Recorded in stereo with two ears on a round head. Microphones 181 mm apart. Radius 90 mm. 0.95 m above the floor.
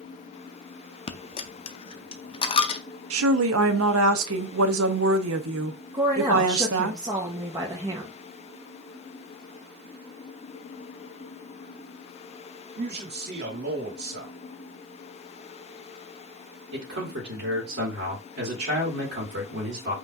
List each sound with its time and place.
1.1 s a dropped coin: 30° left (ahead or behind), 0.5 m
3.1 s a woman speaking: 80° right, 0.8 m
5.9 s a woman speaking: 20° right (ahead or behind), 0.9 m
12.8 s a man speaking: 50° right (ahead or behind), 2 m
16.7 s a man speaking: 55° right (ahead or behind), 2.0 m